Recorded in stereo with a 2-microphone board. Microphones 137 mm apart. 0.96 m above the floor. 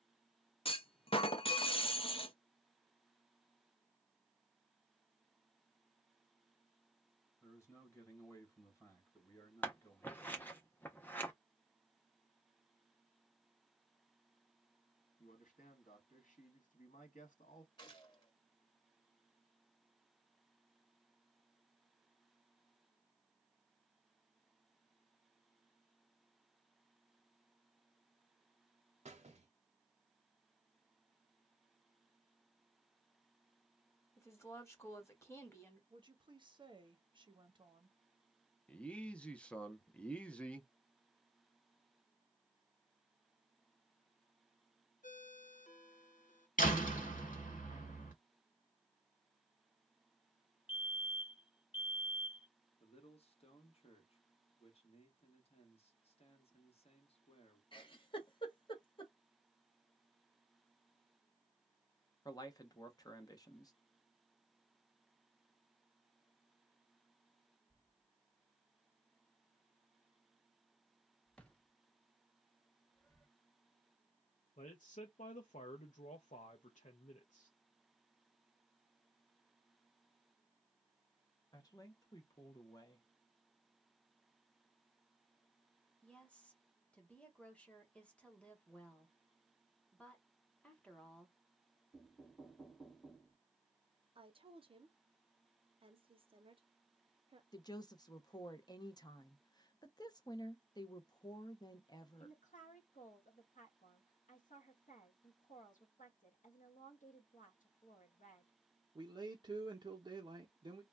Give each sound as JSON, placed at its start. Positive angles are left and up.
{"t": 0.7, "sound": "a clunk", "side_deg": 45, "distance_m": 0.5}
{"t": 7.4, "sound": "a man speaking", "side_deg": 15, "distance_m": 1.1}
{"t": 9.6, "sound": "scissors", "side_deg": 15, "distance_m": 0.6}
{"t": 15.2, "sound": "a man speaking", "side_deg": 70, "distance_m": 1.6}
{"t": 17.8, "sound": "a gunshot", "side_deg": 30, "distance_m": 1.2}
{"t": 29.1, "sound": "a squeak", "side_deg": -55, "distance_m": 0.8}
{"t": 34.2, "sound": "a woman speaking", "side_deg": 20, "distance_m": 1.2}
{"t": 35.9, "sound": "a woman speaking", "side_deg": -35, "distance_m": 0.8}
{"t": 38.7, "sound": "a man speaking", "side_deg": 10, "distance_m": 0.6}
{"t": 45.0, "sound": "a ringtone", "side_deg": 75, "distance_m": 1.4}
{"t": 46.6, "sound": "a door slam", "side_deg": 75, "distance_m": 1.5}
{"t": 50.7, "sound": "a fire alarm", "side_deg": 35, "distance_m": 1.5}
{"t": 52.8, "sound": "a man speaking", "side_deg": 45, "distance_m": 1.2}
{"t": 57.7, "sound": "a giggle", "side_deg": 35, "distance_m": 1.0}
{"t": 62.2, "sound": "a man speaking", "side_deg": 25, "distance_m": 0.7}
{"t": 67.7, "sound": "a thud", "side_deg": 10, "distance_m": 0.6}
{"t": 74.6, "sound": "a man speaking", "side_deg": 65, "distance_m": 0.5}
{"t": 81.5, "sound": "a woman speaking", "side_deg": 25, "distance_m": 0.7}
{"t": 86.0, "sound": "a woman speaking", "side_deg": 10, "distance_m": 1.0}
{"t": 91.9, "sound": "knocking", "side_deg": 10, "distance_m": 1.2}
{"t": 94.2, "sound": "a woman speaking", "side_deg": -40, "distance_m": 0.6}
{"t": 97.5, "sound": "a woman speaking", "side_deg": 30, "distance_m": 0.6}
{"t": 102.2, "sound": "a woman speaking", "side_deg": 70, "distance_m": 1.0}
{"t": 109.0, "sound": "a man speaking", "side_deg": -30, "distance_m": 0.6}